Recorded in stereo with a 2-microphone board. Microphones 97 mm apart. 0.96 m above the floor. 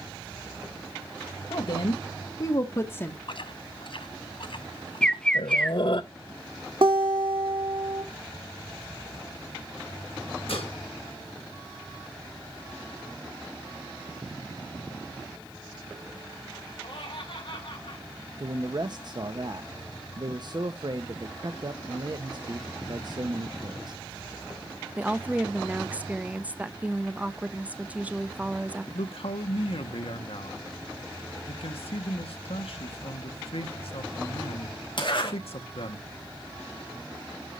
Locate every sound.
1.5 s a woman speaking: 60° left (ahead or behind), 1.2 m; by 3.2 s 25° left (ahead or behind), 1.1 m
3.3 s chewing: 60° left (ahead or behind), 0.6 m
5.0 s a bird: 10° left (ahead or behind), 0.5 m
6.8 s a guitar: 65° right (ahead or behind), 2.5 m
10.5 s dishes clattering: 75° left (ahead or behind), 5.5 m
16.8 s laughter: 60° left (ahead or behind), 4.5 m
18.4 s a man speaking: 50° right (ahead or behind), 0.8 m
25.0 s a woman speaking: 15° right (ahead or behind), 0.7 m
28.9 s a man speaking: 80° left, 1.1 m
35.0 s a zipper: 55° left (ahead or behind), 4 m